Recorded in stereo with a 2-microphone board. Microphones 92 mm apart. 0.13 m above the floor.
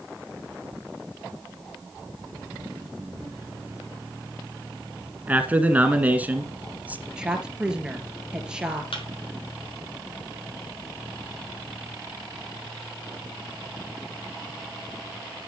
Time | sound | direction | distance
5.3 | a man speaking | 15° right (ahead or behind) | 1.7 m
7.1 | a woman speaking | 10° right (ahead or behind) | 2.5 m
8.9 | a thud | 75° left (ahead or behind) | 4.5 m